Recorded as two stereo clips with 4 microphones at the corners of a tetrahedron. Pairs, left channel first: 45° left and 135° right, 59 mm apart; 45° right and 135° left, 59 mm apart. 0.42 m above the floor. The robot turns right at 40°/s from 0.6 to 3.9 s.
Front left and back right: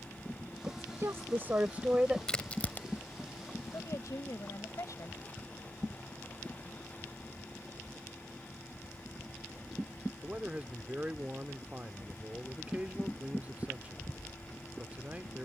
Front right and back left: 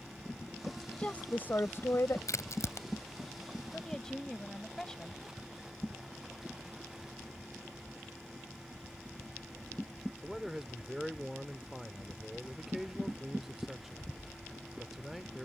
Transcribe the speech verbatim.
It's just the sort of story that... I'll be a junior when I'm a freshman. The weather has been very warm and fine on the whole, with occasional gleams of sunshine. But tonight there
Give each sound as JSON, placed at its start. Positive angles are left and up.
{"t": 0.7, "sound": "a woman speaking", "azimuth_deg": -120}
{"t": 2.3, "sound": "a crack", "azimuth_deg": -30}
{"t": 3.7, "sound": "a woman speaking", "azimuth_deg": 30}
{"t": 10.2, "sound": "a man speaking", "azimuth_deg": -145}